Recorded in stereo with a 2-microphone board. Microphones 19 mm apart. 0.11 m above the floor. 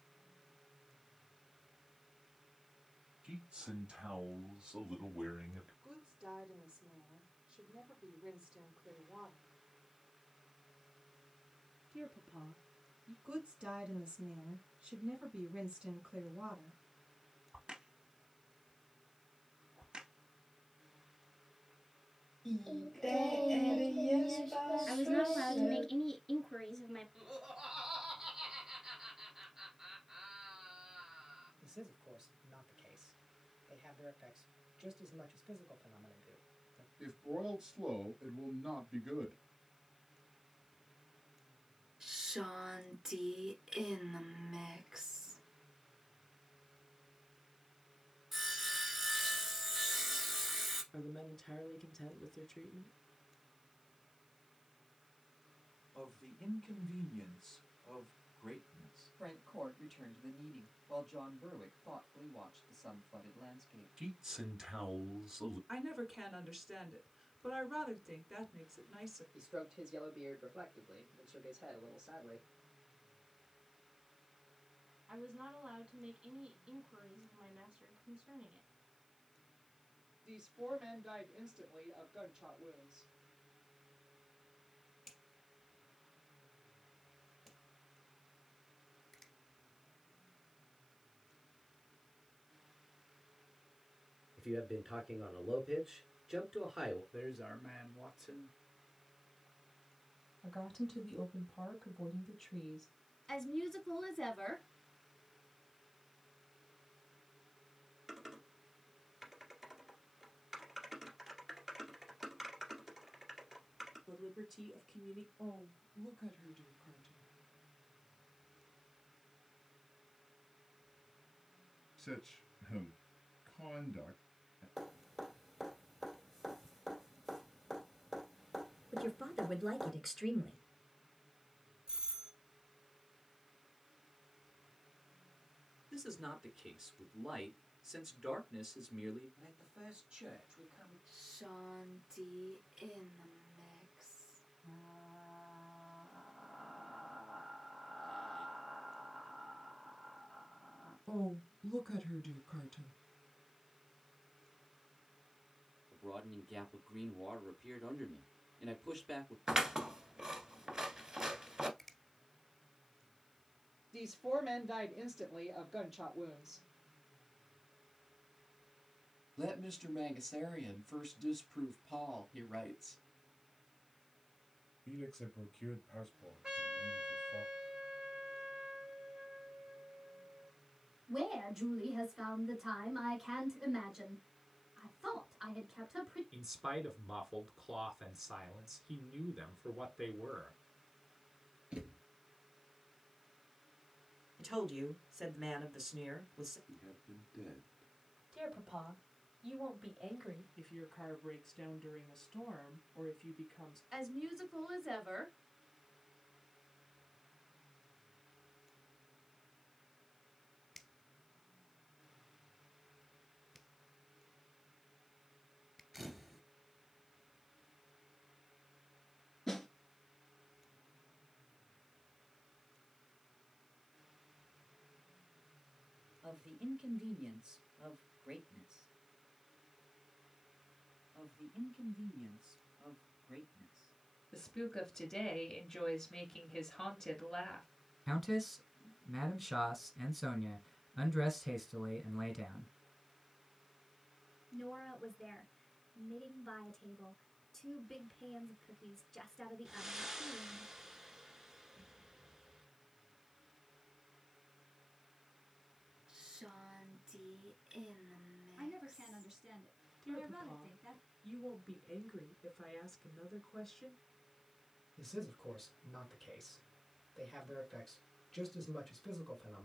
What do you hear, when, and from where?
3.2 s a man speaking: 60° right (ahead or behind), 3 m; by 5.7 s 45° right (ahead or behind), 1.8 m
5.8 s a woman speaking: 45° right (ahead or behind), 3.5 m
11.9 s a woman speaking: 40° right (ahead or behind), 1.5 m
13.2 s a woman speaking: 65° right (ahead or behind), 3 m
17.5 s a crack: 55° right (ahead or behind), 0.8 m
22.4 s singing: 10° left (ahead or behind), 2.5 m
24.9 s a woman speaking: 25° left (ahead or behind), 1.9 m
27.1 s laughter: 35° right (ahead or behind), 3 m
31.6 s a man speaking: 35° right (ahead or behind), 2 m
37.0 s a man speaking: 30° right (ahead or behind), 1.6 m
42.0 s a woman speaking: 25° right (ahead or behind), 1.5 m
48.3 s sawing: 10° right (ahead or behind), 1.0 m
50.9 s a man speaking: 25° left (ahead or behind), 1.3 m
55.9 s a woman speaking: centre (ahead or behind), 1.9 m
59.2 s a woman speaking: 5° left (ahead or behind), 2.5 m
64.0 s a man speaking: 25° right (ahead or behind), 1.2 m
65.7 s a woman speaking: 15° right (ahead or behind), 1.3 m
69.3 s a man speaking: 50° right (ahead or behind), 2.5 m
75.1 s a woman speaking: 65° right (ahead or behind), 3 m
80.2 s a woman speaking: 35° right (ahead or behind), 2.5 m
85.1 s a finger snap: centre (ahead or behind), 2.5 m
89.1 s a finger snap: 15° left (ahead or behind), 1.3 m
94.4 s a man speaking: 15° right (ahead or behind), 1.4 m
97.1 s a man speaking: 10° right (ahead or behind), 1.7 m
100.4 s a woman speaking: 10° left (ahead or behind), 2.5 m
103.3 s a woman speaking: 20° left (ahead or behind), 1.5 m
108.1 s typing on a keyboard: 20° right (ahead or behind), 1.7 m
114.1 s a woman speaking: 10° right (ahead or behind), 2.5 m
115.4 s a woman speaking: 10° left (ahead or behind), 1.4 m
122.0 s a man speaking: 20° left (ahead or behind), 1.6 m
124.8 s dripping: centre (ahead or behind), 2.5 m
128.9 s a woman speaking: 10° right (ahead or behind), 1.3 m
131.9 s a doorbell: 40° right (ahead or behind), 4 m
135.9 s a man speaking: 25° right (ahead or behind), 1.3 m
139.4 s a man speaking: 60° right (ahead or behind), 3 m
141.1 s a woman speaking: 35° right (ahead or behind), 2 m
144.6 s frying: 5° left (ahead or behind), 1.8 m
151.1 s a woman speaking: 20° left (ahead or behind), 1.3 m
155.9 s a man speaking: 15° right (ahead or behind), 1.5 m
159.5 s scissors: 35° right (ahead or behind), 1.1 m
161.8 s a finger snap: 15° left (ahead or behind), 1.0 m
163.9 s a woman speaking: 20° right (ahead or behind), 2 m
169.4 s a woman speaking: 5° left (ahead or behind), 1.9 m
174.9 s a man speaking: 20° left (ahead or behind), 3 m
176.4 s a trumpet: 40° right (ahead or behind), 1.6 m
181.1 s a woman speaking: 20° right (ahead or behind), 1.6 m
186.3 s a man speaking: 20° right (ahead or behind), 1.5 m
191.7 s a thud: 90° right, 2.0 m
194.4 s a man speaking: 20° right (ahead or behind), 1.2 m
196.7 s a man speaking: 25° right (ahead or behind), 3.5 m
198.3 s a woman speaking: 35° right (ahead or behind), 4 m
200.6 s a woman speaking: 15° left (ahead or behind), 1.9 m
203.9 s a woman speaking: 20° right (ahead or behind), 1.4 m
210.8 s a finger snap: 5° left (ahead or behind), 1.1 m
215.9 s a camera shutter: 5° right (ahead or behind), 0.6 m
219.5 s a snare drum: 25° left (ahead or behind), 1.9 m
226.2 s a woman speaking: 40° right (ahead or behind), 1.5 m
231.1 s a woman speaking: 35° right (ahead or behind), 1.7 m
234.3 s a woman speaking: 20° left (ahead or behind), 1.3 m
238.1 s a man speaking: centre (ahead or behind), 1.2 m
244.5 s a woman speaking: 25° left (ahead or behind), 1.3 m
249.7 s breathing: 25° right (ahead or behind), 0.8 m
256.1 s a woman speaking: 35° right (ahead or behind), 1.3 m
258.6 s a woman speaking: 35° right (ahead or behind), 2 m
260.0 s a woman speaking: 20° left (ahead or behind), 1.5 m
265.0 s a man speaking: 15° left (ahead or behind), 2.5 m